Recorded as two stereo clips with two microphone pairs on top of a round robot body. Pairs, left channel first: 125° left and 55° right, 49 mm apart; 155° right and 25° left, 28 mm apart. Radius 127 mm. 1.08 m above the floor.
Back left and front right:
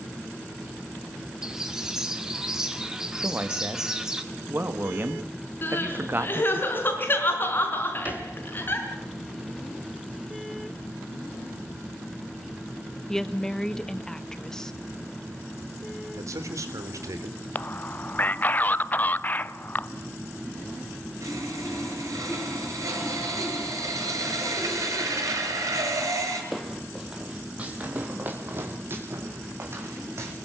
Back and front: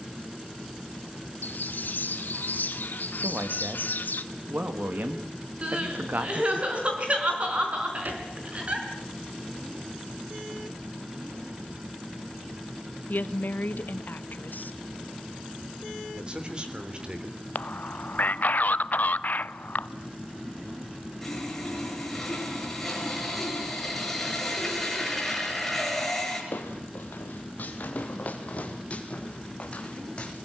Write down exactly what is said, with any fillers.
So I said, "Well, William, have you forgotten?" Oh, God. He has married an actress. Had such a skirmish taken. Make short approach.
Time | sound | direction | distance
1.4 | a bird | 135° right | 1.5 m
3.2 | a man speaking | 5° right | 2.5 m
5.6 | crying | 75° left | 4.5 m
8.1 | a thud | 5° left | 1.1 m
13.1 | a woman speaking | 155° right | 1.7 m
16.1 | a man speaking | 35° right | 3 m
17.6 | a man speaking | straight behind | 1.2 m
21.2 | sawing | 70° right | 6.5 m
26.5 | footsteps | 140° right | 1.6 m